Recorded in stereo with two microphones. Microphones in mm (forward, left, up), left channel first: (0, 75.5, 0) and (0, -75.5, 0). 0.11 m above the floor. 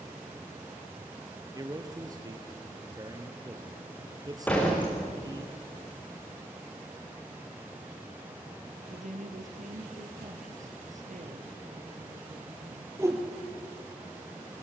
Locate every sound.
1.5 s a man speaking: 25° right (ahead or behind), 2 m
4.5 s a door slam: 10° left (ahead or behind), 7.5 m
8.9 s a woman speaking: 55° right (ahead or behind), 2.5 m
13.0 s a whoosh: 20° right (ahead or behind), 3 m